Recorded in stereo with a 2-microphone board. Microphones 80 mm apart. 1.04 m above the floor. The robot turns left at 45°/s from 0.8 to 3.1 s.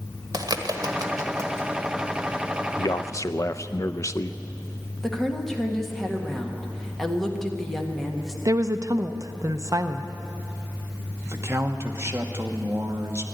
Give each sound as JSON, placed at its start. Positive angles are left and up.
{"t": 0.3, "sound": "a bird", "side_deg": -55, "distance_m": 1.2}
{"t": 2.8, "sound": "a man speaking", "side_deg": 50, "distance_m": 0.5}
{"t": 5.0, "sound": "a woman speaking", "side_deg": 5, "distance_m": 1.6}
{"t": 8.4, "sound": "a woman speaking", "side_deg": -40, "distance_m": 0.6}
{"t": 11.2, "sound": "a man speaking", "side_deg": -35, "distance_m": 1.1}